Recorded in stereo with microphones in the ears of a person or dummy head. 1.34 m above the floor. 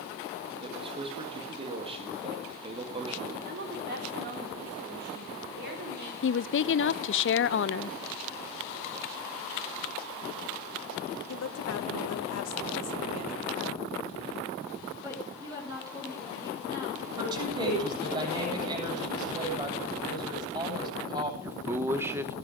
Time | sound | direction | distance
0.6 | a man speaking | 30° right (ahead or behind) | 1.7 m
3.5 | a woman speaking | 55° right (ahead or behind) | 3 m
6.2 | a woman speaking | 50° left (ahead or behind) | 0.6 m
11.3 | a woman speaking | 75° left (ahead or behind) | 1.6 m
15.0 | a woman speaking | 20° right (ahead or behind) | 3 m
17.2 | a woman speaking | 25° right (ahead or behind) | 8 m
21.4 | a man speaking | 10° right (ahead or behind) | 0.8 m